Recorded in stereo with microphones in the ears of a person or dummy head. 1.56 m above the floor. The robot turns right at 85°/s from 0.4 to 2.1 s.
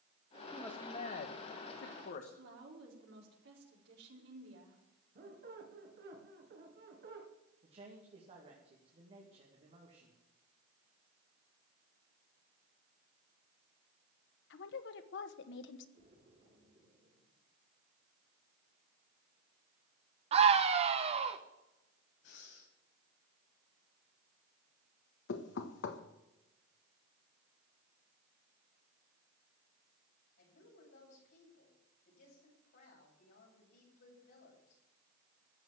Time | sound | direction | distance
0.5 | a man speaking | straight ahead | 1.5 m
2.4 | a woman speaking | 65° right (ahead or behind) | 4.5 m
5.2 | a squeak | 50° right (ahead or behind) | 2 m
7.6 | a man speaking | 35° right (ahead or behind) | 2.5 m
14.5 | a woman speaking | 80° left | 1.5 m
15.9 | a splash | 40° right (ahead or behind) | 7.5 m
20.3 | a scream | 35° right (ahead or behind) | 1.4 m
22.2 | breathing | 65° left (ahead or behind) | 6 m
25.3 | knocking | 65° left (ahead or behind) | 1.4 m
30.4 | a woman speaking | 60° left (ahead or behind) | 8.5 m